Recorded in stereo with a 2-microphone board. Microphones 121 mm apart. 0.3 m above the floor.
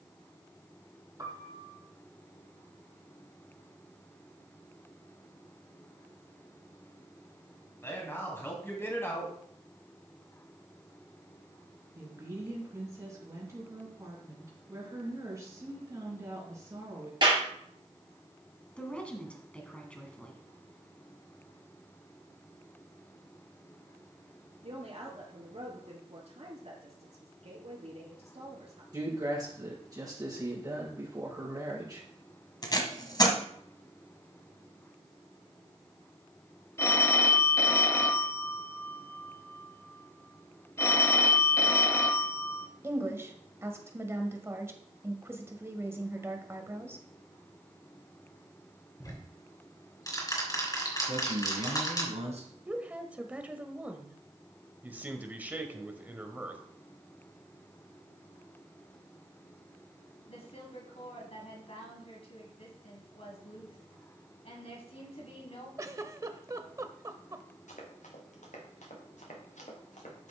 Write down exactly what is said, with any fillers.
There, now I'll help you get it out. The obedient princess went to her apartment, where her nurse soon found out the sorrow. The regiment, they cried joyfully. The only outlet from the road within four times that distance was the gateway leading into Stolliver's hut. June grasped it, just as he had done before her marriage. English? Asked Madame Defarge, inquisitively raising her dark eyebrows. What in reality was... Your heads are better than one. He seemed to be shaken with inner mirth. The silver cord that had bound her to existence was loose, and there seemed to be no...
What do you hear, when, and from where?
1.2 s a piano: 30° right (ahead or behind), 2.5 m
7.8 s a man speaking: 20° left (ahead or behind), 2 m
11.9 s a woman speaking: 25° right (ahead or behind), 4.5 m
17.2 s a clap: 40° right (ahead or behind), 4.5 m
18.8 s a woman speaking: 10° left (ahead or behind), 2 m
24.6 s a woman speaking: 65° right (ahead or behind), 4 m
28.9 s a man speaking: 30° right (ahead or behind), 4.5 m
32.6 s tape being pulled: 35° left (ahead or behind), 1.6 m
36.8 s a phone ringing: 20° left (ahead or behind), 0.7 m
42.8 s a woman speaking: 20° right (ahead or behind), 1.4 m
49.0 s ticking: 30° left (ahead or behind), 3.5 m
51.0 s a man speaking: 65° right (ahead or behind), 2.5 m
52.7 s a woman speaking: 10° right (ahead or behind), 0.9 m
54.8 s a man speaking: 15° right (ahead or behind), 1.2 m
60.3 s a woman speaking: 55° left (ahead or behind), 2.5 m
65.8 s a giggle: 30° right (ahead or behind), 0.7 m
67.7 s running footsteps: 85° left, 3.5 m; by 70.3 s 80° left, 4.5 m